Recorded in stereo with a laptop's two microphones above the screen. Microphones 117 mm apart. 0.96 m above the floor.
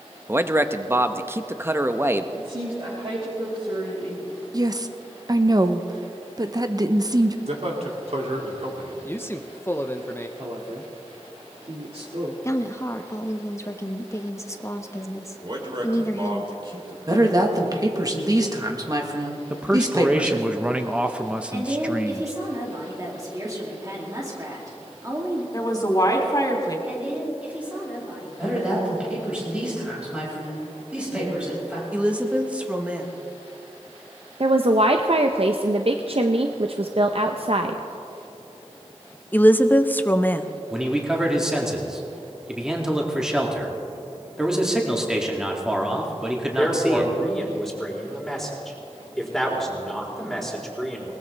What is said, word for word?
Well, I directed Bob to keep the cutter away. It seems a height of absurdity. Yes, I know, but that didn't seem to... Stefan took pleasure in the company. You seem full of information, however. Found it hard, all we ones reckon Diggins is Squaw's business. Why directed Bob to keep the... Better that than papers these times, my friend. The perspiration was running off from us in streams. And if you saw another body that was fierce from the pet muskrat, only... There was a wide fireplace. And then, if you saw another body... Better that than papers these times, my friend. These papers, in fact... Elizabeth's romance. There was a wide fireplace in the big chimney, which was built outside. Elizabeth's romance. When he recovered his senses, he began to look for shelter. There was a signal station not far off, but he could not see it. Brian was bringing a message. If that was not the message Brian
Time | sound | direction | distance
0.3 | a man speaking | 20° right (ahead or behind) | 0.9 m
2.4 | a woman speaking | 60° right (ahead or behind) | 5 m
4.5 | a woman speaking | 35° right (ahead or behind) | 0.7 m
7.5 | a man speaking | 65° right (ahead or behind) | 2.5 m
9.0 | a man speaking | 20° left (ahead or behind) | 0.9 m
10.4 | a man speaking | 55° right (ahead or behind) | 1.9 m
12.4 | a woman speaking | 25° left (ahead or behind) | 1.1 m
15.4 | a man speaking | 40° right (ahead or behind) | 3 m
17.1 | a woman speaking | 30° right (ahead or behind) | 1.3 m
19.5 | a man speaking | 10° right (ahead or behind) | 0.8 m
21.5 | a woman speaking | 30° right (ahead or behind) | 2.5 m
25.5 | a woman speaking | 35° left (ahead or behind) | 3 m
26.9 | a woman speaking | 15° right (ahead or behind) | 3 m
28.4 | a woman speaking | 10° right (ahead or behind) | 5.5 m
31.9 | a woman speaking | 10° right (ahead or behind) | 1.1 m
34.4 | a woman speaking | 55° right (ahead or behind) | 0.6 m
39.3 | a woman speaking | 15° left (ahead or behind) | 0.8 m
40.7 | a man speaking | 5° right (ahead or behind) | 2 m
46.6 | a man speaking | centre (ahead or behind) | 3.5 m